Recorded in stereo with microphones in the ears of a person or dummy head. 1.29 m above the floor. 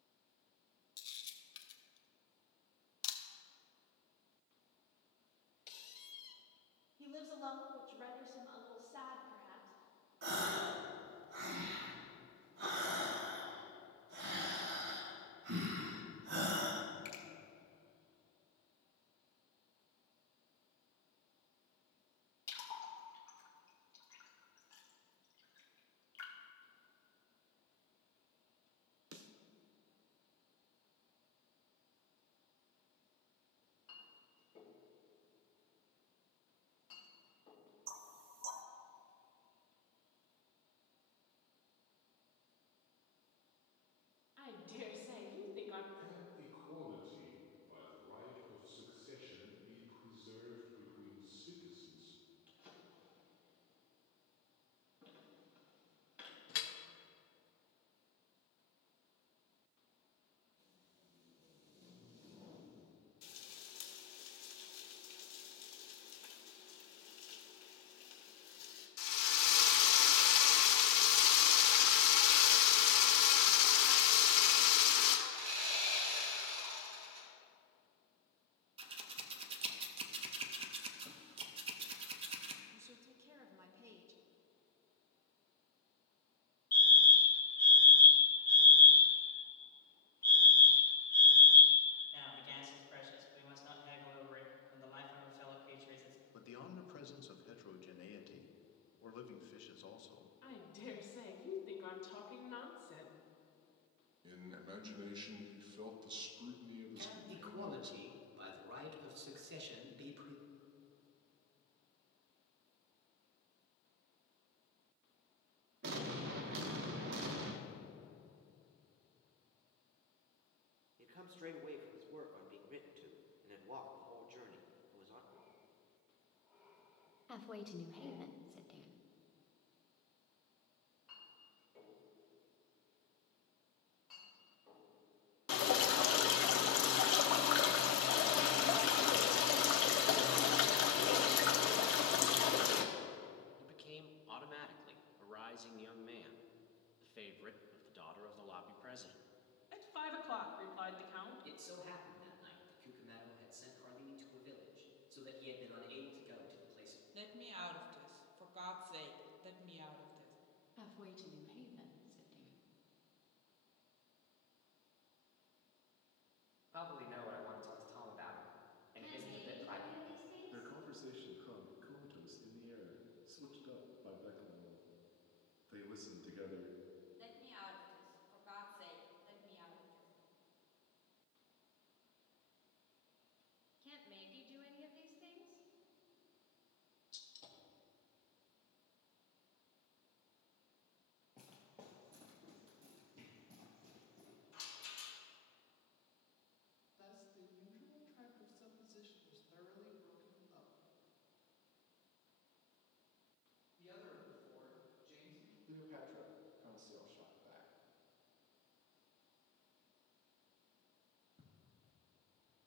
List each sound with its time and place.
1.0 s a camera shutter: 30° left (ahead or behind), 0.8 m
5.7 s a squeak: 40° left (ahead or behind), 0.7 m
7.0 s a woman speaking: 20° right (ahead or behind), 1.7 m
10.2 s a gasp: 65° right (ahead or behind), 1.1 m
17.1 s a finger snap: 65° left (ahead or behind), 2.5 m
22.5 s a splash: 20° left (ahead or behind), 1.8 m
29.1 s a snare drum: 80° right, 0.7 m
33.6 s a clink: 35° left (ahead or behind), 2.5 m
37.9 s knocking: 50° right (ahead or behind), 0.8 m
44.4 s a woman speaking: 10° right (ahead or behind), 2 m
46.0 s a man speaking: 50° right (ahead or behind), 1.9 m
52.5 s a drawer: 10° right (ahead or behind), 2.5 m
56.5 s dripping: 50° left (ahead or behind), 0.8 m
60.6 s tape being pulled: 20° right (ahead or behind), 1.9 m
63.2 s frying: 55° left (ahead or behind), 2.5 m
69.0 s a drill: 65° left (ahead or behind), 1.7 m
75.3 s sawing: 70° right (ahead or behind), 2.5 m
78.8 s scissors: 35° right (ahead or behind), 0.7 m
82.7 s a woman speaking: 15° right (ahead or behind), 0.7 m
86.7 s a fire alarm: 15° left (ahead or behind), 1.5 m
92.1 s a man speaking: 25° left (ahead or behind), 2.5 m
96.3 s a man speaking: 85° left, 1.0 m
100.4 s a woman speaking: 50° left (ahead or behind), 1.2 m
104.2 s a man speaking: 25° right (ahead or behind), 1.1 m
107.0 s a man speaking: 65° right (ahead or behind), 1.2 m
115.8 s an explosion: 60° right (ahead or behind), 0.5 m
121.0 s a man speaking: 35° right (ahead or behind), 0.5 m
125.3 s breathing: 5° right (ahead or behind), 0.6 m
127.3 s a woman speaking: centre (ahead or behind), 0.6 m
130.8 s a clink: centre (ahead or behind), 3 m
135.5 s dripping: 60° left (ahead or behind), 0.8 m
143.6 s a man speaking: 10° left (ahead or behind), 0.7 m
149.7 s a woman speaking: 65° left (ahead or behind), 1.2 m
151.4 s a man speaking: 70° right (ahead or behind), 2.5 m
157.1 s a woman speaking: 30° right (ahead or behind), 0.6 m
160.8 s a woman speaking: 10° left (ahead or behind), 1.7 m
166.7 s a man speaking: 15° right (ahead or behind), 2 m
169.0 s a woman speaking: 75° right (ahead or behind), 1.2 m
170.5 s a man speaking: 85° right, 1.9 m
177.2 s a woman speaking: 10° right (ahead or behind), 2.5 m
183.8 s a woman speaking: 5° right (ahead or behind), 1.4 m
187.1 s a gunshot: 20° left (ahead or behind), 1.1 m
191.4 s footsteps: 5° left (ahead or behind), 1.8 m; by 194.4 s 55° right (ahead or behind), 4.5 m
194.5 s a rattle: 40° left (ahead or behind), 3 m
197.0 s a woman speaking: 60° left (ahead or behind), 2.5 m
203.8 s a man speaking: 5° right (ahead or behind), 2.5 m
205.7 s a man speaking: 45° right (ahead or behind), 1.1 m
211.4 s ticking: 35° right (ahead or behind), 1.7 m